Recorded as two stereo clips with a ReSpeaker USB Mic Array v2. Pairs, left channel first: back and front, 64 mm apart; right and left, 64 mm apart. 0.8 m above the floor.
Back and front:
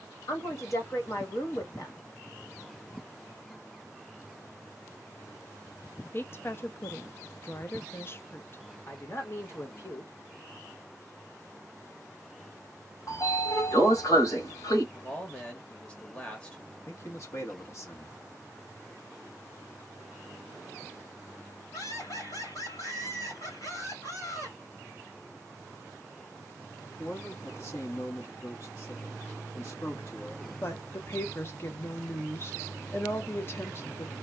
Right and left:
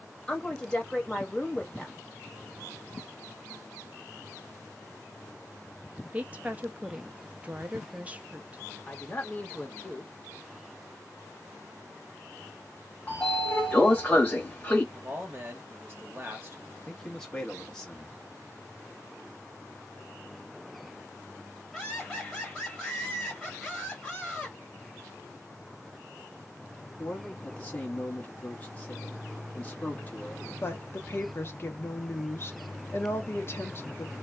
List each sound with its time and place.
0.3 s a woman speaking: 170° right, 1.6 m
6.1 s a woman speaking: 150° left, 0.5 m
8.9 s a man speaking: 155° right, 1.1 m
13.1 s a sliding door: 155° right, 1.2 m
14.9 s a man speaking: 120° left, 1.1 m
16.9 s a man speaking: 170° right, 1.0 m
21.7 s laughter: 175° right, 1.5 m
27.0 s a man speaking: 150° right, 1.4 m
30.6 s a woman speaking: 135° right, 0.9 m